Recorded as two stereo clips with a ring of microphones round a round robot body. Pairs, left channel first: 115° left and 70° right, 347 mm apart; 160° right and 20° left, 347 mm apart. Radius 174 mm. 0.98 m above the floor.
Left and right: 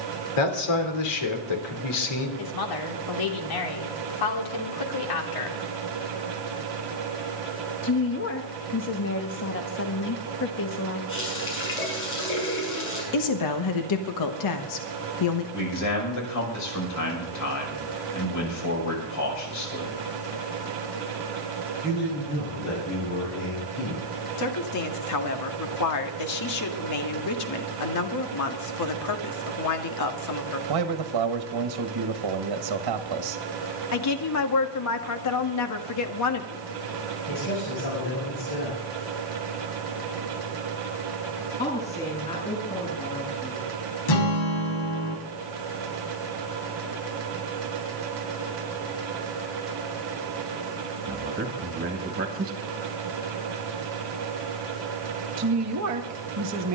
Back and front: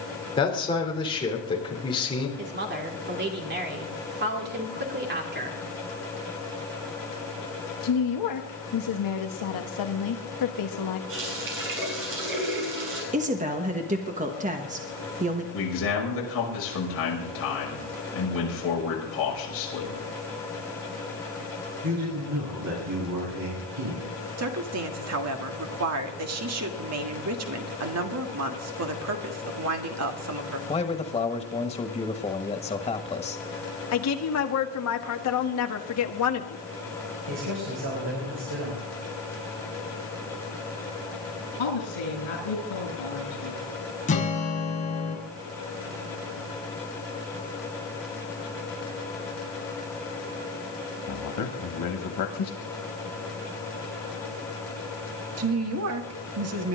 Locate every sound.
0.4 s a man speaking: 125° left, 3 m
2.4 s a woman speaking: 85° left, 2.5 m
7.8 s a woman speaking: 170° left, 1.2 m
11.1 s a running tap: 55° left, 6 m
13.1 s a woman speaking: 90° left, 1.3 m
15.5 s a man speaking: 150° left, 6 m
21.8 s a man speaking: 50° left, 8 m
24.4 s a woman speaking: 70° left, 1.7 m
30.7 s a man speaking: 85° right, 1.3 m
33.9 s a woman speaking: 155° left, 1.5 m
37.3 s a man speaking: 60° left, 5.5 m
41.6 s a woman speaking: 175° right, 8.5 m
44.1 s a guitar: 135° left, 4 m
51.1 s a man speaking: 130° right, 1.7 m
55.4 s a woman speaking: 25° right, 1.5 m